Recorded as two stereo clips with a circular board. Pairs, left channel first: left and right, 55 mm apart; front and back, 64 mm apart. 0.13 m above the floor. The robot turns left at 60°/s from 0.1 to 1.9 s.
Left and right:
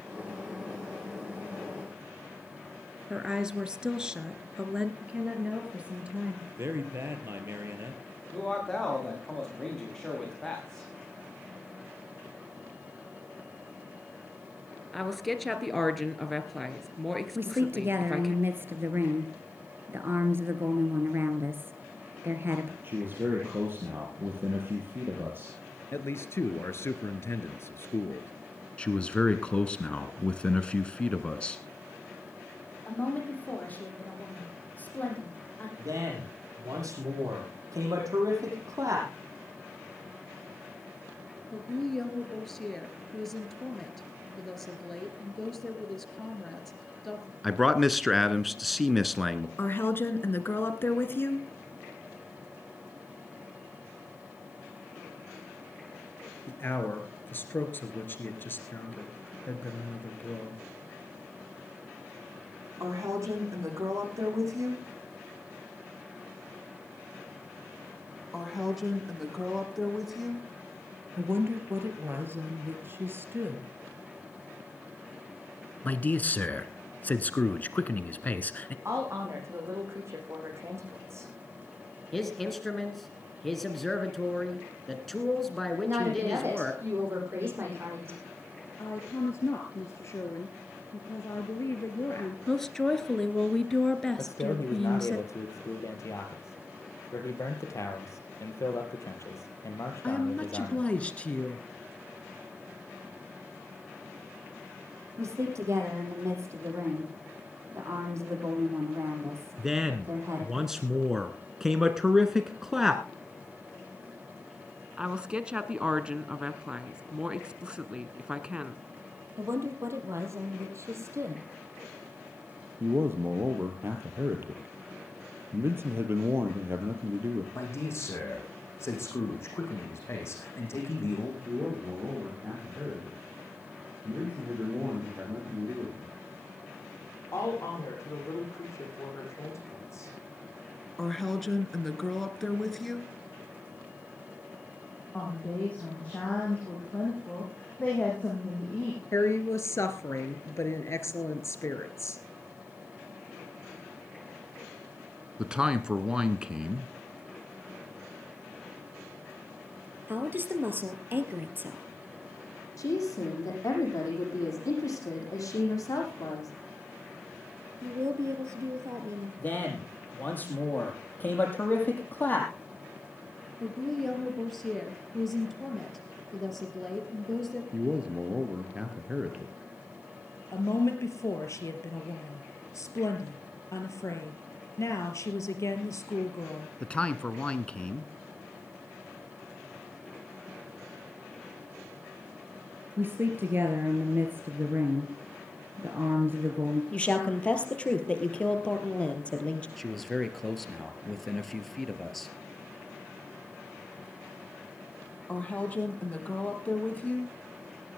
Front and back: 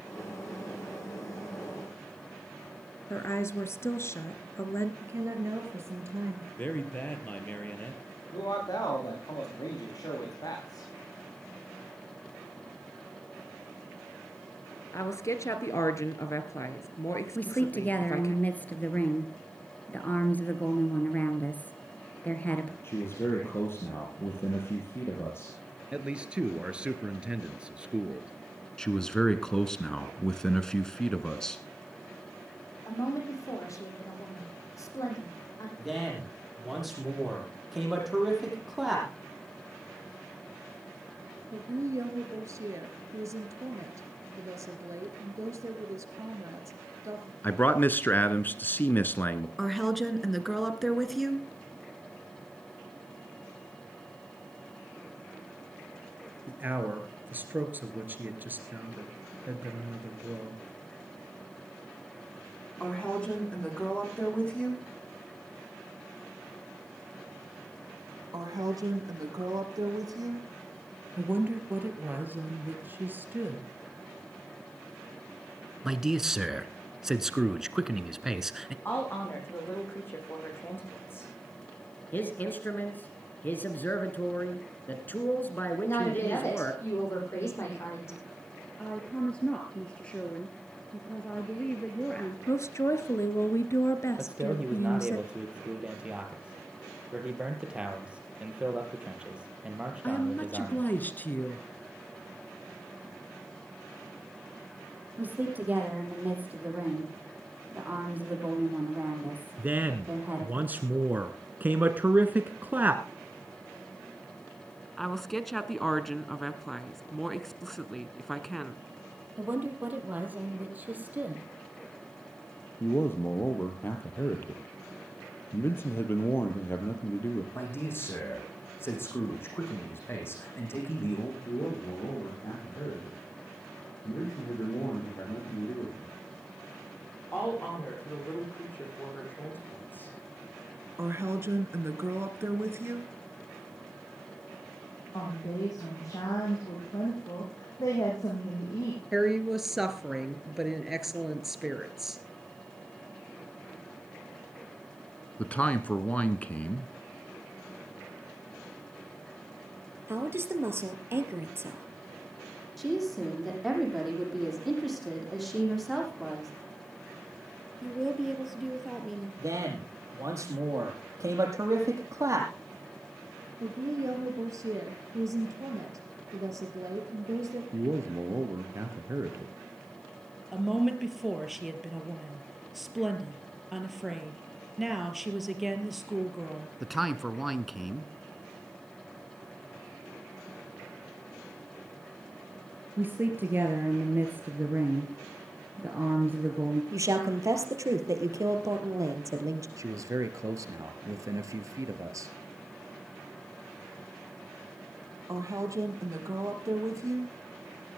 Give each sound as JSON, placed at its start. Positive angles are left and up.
{"t": 3.1, "sound": "a woman speaking", "azimuth_deg": -20, "distance_m": 1.9}
{"t": 5.0, "sound": "a woman speaking", "azimuth_deg": -150, "distance_m": 2.5}
{"t": 6.6, "sound": "a man speaking", "azimuth_deg": -60, "distance_m": 3.0}
{"t": 8.3, "sound": "a man speaking", "azimuth_deg": 10, "distance_m": 8.5}
{"t": 14.9, "sound": "a woman speaking", "azimuth_deg": 0, "distance_m": 2.5}
{"t": 17.4, "sound": "a woman speaking", "azimuth_deg": -55, "distance_m": 2.5}
{"t": 22.8, "sound": "a man speaking", "azimuth_deg": -45, "distance_m": 3.5}
{"t": 25.9, "sound": "a man speaking", "azimuth_deg": 110, "distance_m": 1.7}
{"t": 28.8, "sound": "a man speaking", "azimuth_deg": 60, "distance_m": 1.2}
{"t": 32.9, "sound": "a woman speaking", "azimuth_deg": 30, "distance_m": 7.0}
{"t": 35.8, "sound": "a man speaking", "azimuth_deg": -95, "distance_m": 6.0}
{"t": 41.5, "sound": "a woman speaking", "azimuth_deg": 175, "distance_m": 2.0}
{"t": 47.4, "sound": "a man speaking", "azimuth_deg": -5, "distance_m": 1.2}
{"t": 49.6, "sound": "a woman speaking", "azimuth_deg": 90, "distance_m": 2.0}
{"t": 56.5, "sound": "a man speaking", "azimuth_deg": 130, "distance_m": 2.5}
{"t": 62.8, "sound": "a woman speaking", "azimuth_deg": -70, "distance_m": 7.5}
{"t": 68.3, "sound": "a woman speaking", "azimuth_deg": -175, "distance_m": 5.5}
{"t": 71.2, "sound": "a woman speaking", "azimuth_deg": -130, "distance_m": 3.0}
{"t": 75.8, "sound": "a man speaking", "azimuth_deg": 105, "distance_m": 1.3}
{"t": 78.8, "sound": "a woman speaking", "azimuth_deg": -55, "distance_m": 6.5}
{"t": 82.1, "sound": "a man speaking", "azimuth_deg": 5, "distance_m": 1.9}
{"t": 85.8, "sound": "a woman speaking", "azimuth_deg": -45, "distance_m": 8.0}
{"t": 88.8, "sound": "a woman speaking", "azimuth_deg": 70, "distance_m": 2.0}
{"t": 92.5, "sound": "a woman speaking", "azimuth_deg": 10, "distance_m": 1.9}
{"t": 94.2, "sound": "a man speaking", "azimuth_deg": 110, "distance_m": 3.5}
{"t": 100.0, "sound": "a woman speaking", "azimuth_deg": 40, "distance_m": 1.7}
{"t": 105.2, "sound": "a woman speaking", "azimuth_deg": -120, "distance_m": 6.5}
{"t": 109.6, "sound": "a man speaking", "azimuth_deg": -160, "distance_m": 1.2}
{"t": 115.0, "sound": "a woman speaking", "azimuth_deg": -80, "distance_m": 1.2}
{"t": 119.4, "sound": "a woman speaking", "azimuth_deg": -120, "distance_m": 3.5}
{"t": 122.8, "sound": "a man speaking", "azimuth_deg": -50, "distance_m": 3.0}
{"t": 127.5, "sound": "a man speaking", "azimuth_deg": 50, "distance_m": 5.5}
{"t": 131.4, "sound": "a man speaking", "azimuth_deg": -25, "distance_m": 8.0}
{"t": 137.3, "sound": "a woman speaking", "azimuth_deg": 60, "distance_m": 8.0}
{"t": 141.0, "sound": "a woman speaking", "azimuth_deg": 175, "distance_m": 2.0}
{"t": 145.1, "sound": "a woman speaking", "azimuth_deg": 25, "distance_m": 5.5}
{"t": 149.1, "sound": "a woman speaking", "azimuth_deg": 95, "distance_m": 2.0}
{"t": 155.4, "sound": "a man speaking", "azimuth_deg": -35, "distance_m": 1.2}
{"t": 160.1, "sound": "a woman speaking", "azimuth_deg": -135, "distance_m": 2.5}
{"t": 162.8, "sound": "a woman speaking", "azimuth_deg": 90, "distance_m": 7.0}
{"t": 167.8, "sound": "a woman speaking", "azimuth_deg": -95, "distance_m": 2.5}
{"t": 169.4, "sound": "a man speaking", "azimuth_deg": 145, "distance_m": 5.5}
{"t": 173.6, "sound": "a woman speaking", "azimuth_deg": 180, "distance_m": 3.5}
{"t": 177.7, "sound": "a man speaking", "azimuth_deg": -155, "distance_m": 2.5}
{"t": 180.5, "sound": "a woman speaking", "azimuth_deg": 95, "distance_m": 3.5}
{"t": 186.8, "sound": "a man speaking", "azimuth_deg": 95, "distance_m": 1.1}
{"t": 193.0, "sound": "a woman speaking", "azimuth_deg": -130, "distance_m": 2.5}
{"t": 196.9, "sound": "a woman speaking", "azimuth_deg": 155, "distance_m": 3.0}
{"t": 199.8, "sound": "a man speaking", "azimuth_deg": 175, "distance_m": 2.0}
{"t": 205.3, "sound": "a woman speaking", "azimuth_deg": 155, "distance_m": 4.0}